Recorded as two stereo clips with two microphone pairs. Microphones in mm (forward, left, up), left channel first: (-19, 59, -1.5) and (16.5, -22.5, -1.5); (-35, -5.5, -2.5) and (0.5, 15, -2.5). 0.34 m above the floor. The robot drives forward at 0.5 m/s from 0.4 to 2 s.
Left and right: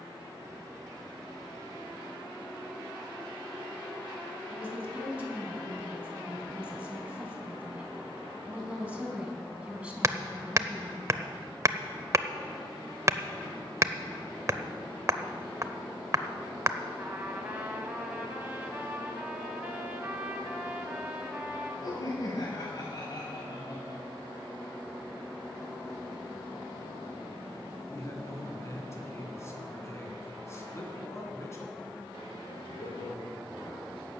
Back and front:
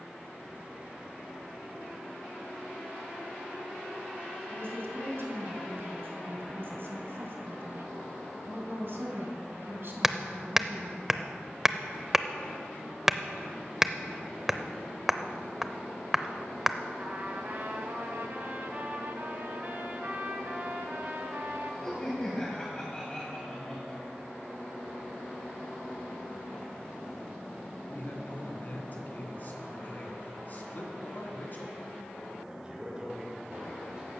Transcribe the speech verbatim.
It is very telling when they explain the process so accessibly. What role survey workshops play in helping you? We have one event to kick us off today. Split the party ritual.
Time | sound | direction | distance
4.5 | a woman speaking | 10° left | 3 m
10.0 | hammering | 45° right | 0.6 m
17.0 | a trumpet | 5° left | 1.6 m
21.8 | laughter | 145° left | 1.9 m
27.9 | a man speaking | 170° left | 3 m
32.4 | a man speaking | 105° left | 4.5 m